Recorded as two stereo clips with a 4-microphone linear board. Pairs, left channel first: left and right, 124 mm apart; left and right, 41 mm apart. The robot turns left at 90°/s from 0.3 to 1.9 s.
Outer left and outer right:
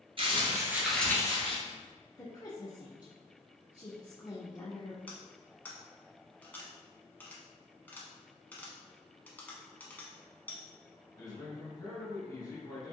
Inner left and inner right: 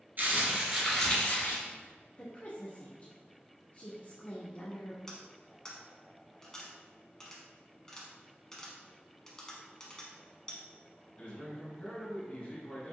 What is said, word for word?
The Christmas Age, she exclaimed under her It's been comparatively easy to identify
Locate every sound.
0.2 s crumpling: 125° right, 1.0 m; by 1.6 s 120° left, 1.0 m
2.2 s a woman speaking: 35° left (ahead or behind), 1.3 m
5.1 s cutlery clinking: 15° left (ahead or behind), 0.8 m
11.2 s a man speaking: 35° left (ahead or behind), 1.9 m